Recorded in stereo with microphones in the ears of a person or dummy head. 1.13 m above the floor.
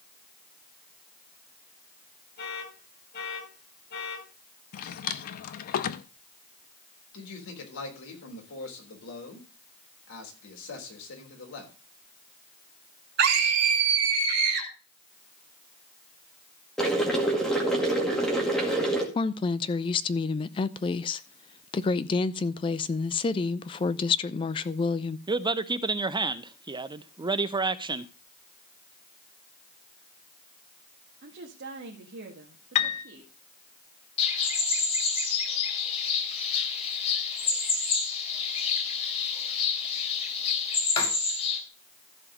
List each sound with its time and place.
2.4 s an alarm: 60° left (ahead or behind), 9.5 m
4.7 s a drawer: 50° left (ahead or behind), 0.7 m
7.1 s a man speaking: 75° left (ahead or behind), 4 m
13.2 s a scream: 55° right (ahead or behind), 3 m
16.8 s boiling: centre (ahead or behind), 2 m
19.1 s a woman speaking: 25° left (ahead or behind), 0.6 m
25.3 s a man speaking: 25° right (ahead or behind), 0.7 m
31.2 s a woman speaking: 65° right (ahead or behind), 1.8 m
32.8 s a piano: 40° left (ahead or behind), 1.1 m
34.2 s a bird: 35° left (ahead or behind), 3 m
41.0 s writing: 30° left (ahead or behind), 5 m